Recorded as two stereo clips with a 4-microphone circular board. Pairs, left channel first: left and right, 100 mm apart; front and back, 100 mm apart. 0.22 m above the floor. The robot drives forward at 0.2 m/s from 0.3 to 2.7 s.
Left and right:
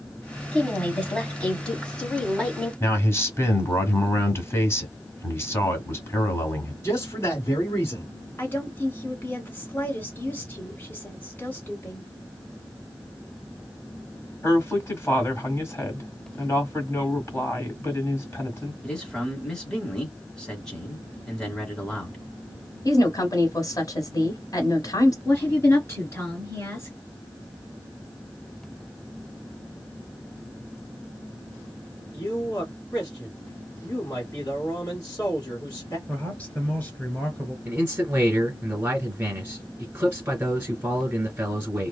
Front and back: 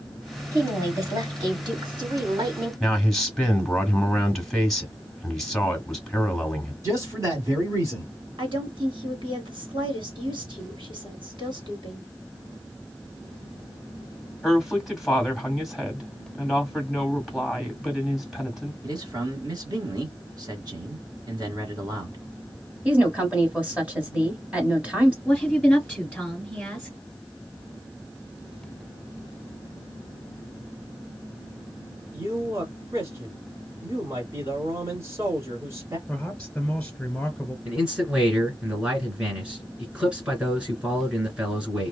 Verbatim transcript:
Seemingly this left gave Duke three lightning. Now his spin brought him around to face it, and he saw it was paralleling him. Just for that very reason. I don't think he would be of the slightest use to you, she said, still stooping. Her afflicted father hung his head, and offered no reply, but in his penitent. It is from Miss Bingley, said Jane, and then read it aloud. He's no company for such as thee, at no times. What have you been up to, Tom? He asked. You a Christian. You might be the Roman soldier who spent... Perhaps the most remarkable... An instant later, and the light had vanished, eclipsed by those who followed in the fellow's wake.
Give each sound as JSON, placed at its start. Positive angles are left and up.
{"t": 0.5, "sound": "a woman speaking", "azimuth_deg": 165, "distance_m": 1.7}
{"t": 2.8, "sound": "a man speaking", "azimuth_deg": 80, "distance_m": 1.3}
{"t": 6.8, "sound": "a man speaking", "azimuth_deg": 140, "distance_m": 1.7}
{"t": 8.4, "sound": "a woman speaking", "azimuth_deg": 160, "distance_m": 1.8}
{"t": 14.4, "sound": "a woman speaking", "azimuth_deg": 100, "distance_m": 1.5}
{"t": 18.8, "sound": "a man speaking", "azimuth_deg": 170, "distance_m": 1.3}
{"t": 22.9, "sound": "a woman speaking", "azimuth_deg": 110, "distance_m": 1.2}
{"t": 25.2, "sound": "a woman speaking", "azimuth_deg": 75, "distance_m": 1.7}
{"t": 32.1, "sound": "a man speaking", "azimuth_deg": 130, "distance_m": 1.3}
{"t": 36.1, "sound": "a man speaking", "azimuth_deg": 60, "distance_m": 1.7}
{"t": 37.6, "sound": "a man speaking", "azimuth_deg": -125, "distance_m": 1.4}